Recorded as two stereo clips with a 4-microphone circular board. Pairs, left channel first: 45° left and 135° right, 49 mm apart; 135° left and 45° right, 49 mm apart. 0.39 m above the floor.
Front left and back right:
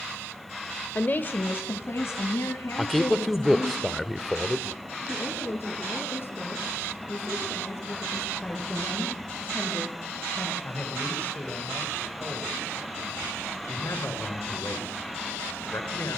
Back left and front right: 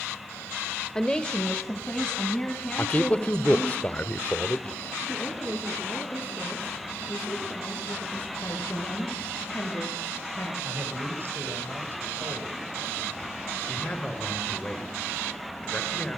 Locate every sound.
0.9 s a woman speaking: 75° left, 1.0 m; by 3.8 s 70° left, 5 m
2.8 s a man speaking: 130° left, 0.9 m
5.1 s a woman speaking: 90° left, 5.5 m
8.4 s a woman speaking: 120° left, 7 m
10.6 s a man speaking: 5° right, 7.5 m
13.6 s a man speaking: 65° left, 5 m